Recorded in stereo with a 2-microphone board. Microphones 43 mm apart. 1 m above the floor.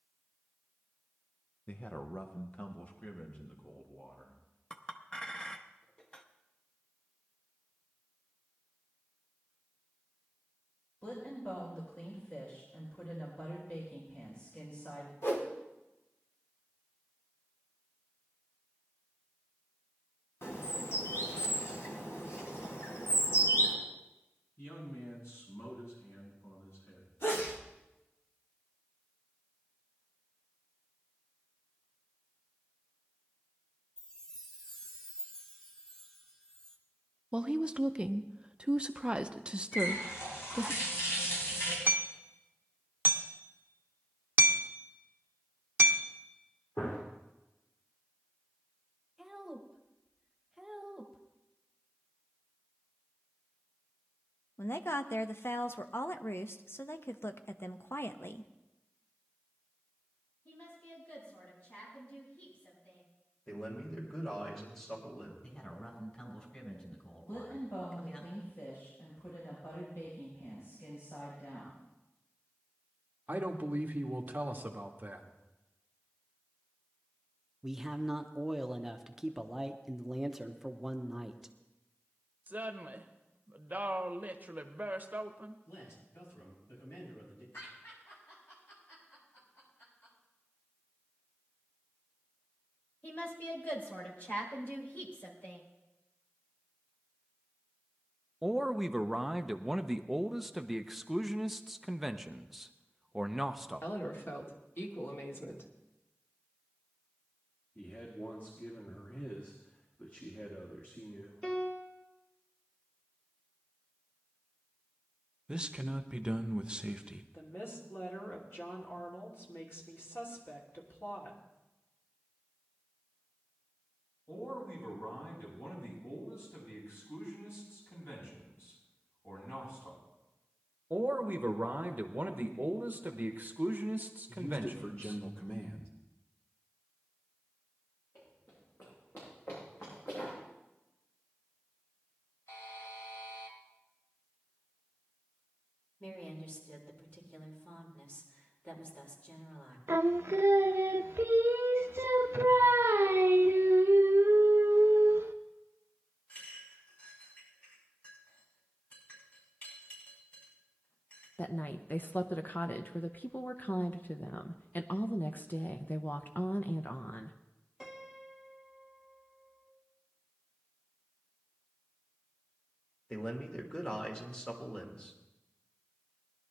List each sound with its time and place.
1.7 s a man speaking: 35° left (ahead or behind), 0.6 m; by 4.4 s 30° left (ahead or behind), 2 m
4.7 s a clink: 25° left (ahead or behind), 0.7 m
11.0 s a woman speaking: 30° left (ahead or behind), 3.5 m
15.2 s a whoosh: 65° left (ahead or behind), 2.0 m
20.4 s a bird: 75° left (ahead or behind), 2.5 m
24.6 s a man speaking: 80° left, 8.5 m
27.2 s a sneeze: 75° left (ahead or behind), 3 m
34.0 s a chime: 10° left (ahead or behind), 1.4 m
37.3 s a woman speaking: 20° right (ahead or behind), 0.5 m
39.7 s a running tap: 85° left, 5 m
41.9 s hammering: 55° right (ahead or behind), 1.0 m
46.8 s a gunshot: 50° left (ahead or behind), 7.5 m
49.2 s a woman speaking: 5° right (ahead or behind), 1.1 m
54.6 s a woman speaking: 65° left (ahead or behind), 0.7 m
60.5 s a woman speaking: 45° left (ahead or behind), 6 m
63.5 s a man speaking: 20° left (ahead or behind), 3 m
65.4 s a man speaking: 30° left (ahead or behind), 4 m
67.3 s a woman speaking: 80° left, 4 m
73.3 s a man speaking: 45° right (ahead or behind), 1.4 m
77.6 s a man speaking: 5° right (ahead or behind), 0.8 m
82.5 s a woman speaking: 40° right (ahead or behind), 1.0 m
85.7 s a man speaking: 80° left, 7.5 m
87.5 s laughter: 70° left (ahead or behind), 7.5 m
93.0 s a woman speaking: 45° left (ahead or behind), 3 m
98.4 s a man speaking: 5° right (ahead or behind), 0.7 m
103.8 s a woman speaking: 65° left (ahead or behind), 1.9 m
107.8 s a man speaking: 45° left (ahead or behind), 1.6 m
111.4 s a piano: 15° left (ahead or behind), 1.9 m
115.5 s a man speaking: 20° right (ahead or behind), 0.8 m
117.3 s a woman speaking: 65° left (ahead or behind), 3 m
124.3 s a man speaking: 75° left (ahead or behind), 8 m
130.9 s a man speaking: 45° right (ahead or behind), 1.1 m
134.3 s a man speaking: 30° left (ahead or behind), 3 m
138.2 s running footsteps: 70° left (ahead or behind), 7.5 m; by 140.4 s 65° left (ahead or behind), 6.5 m
142.5 s a buzzer: 70° left (ahead or behind), 1.9 m
146.0 s a woman speaking: 30° left (ahead or behind), 4 m
149.9 s singing: 70° right (ahead or behind), 0.6 m
156.3 s a clink: 35° left (ahead or behind), 5.5 m
161.4 s a woman speaking: 40° left (ahead or behind), 0.6 m
167.8 s a piano: 10° right (ahead or behind), 2 m
173.1 s a man speaking: 25° left (ahead or behind), 1.8 m